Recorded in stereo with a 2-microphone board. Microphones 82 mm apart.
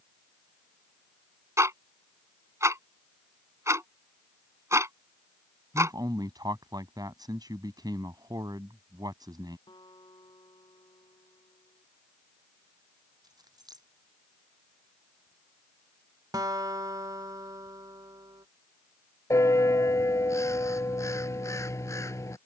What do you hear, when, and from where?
1.6 s ticking: 40° right (ahead or behind)
5.7 s a man speaking: 55° right (ahead or behind)
9.7 s a guitar: 80° left
13.2 s keys jangling: 55° right (ahead or behind)
16.3 s a guitar: 55° right (ahead or behind)
19.3 s a bell: 40° left (ahead or behind)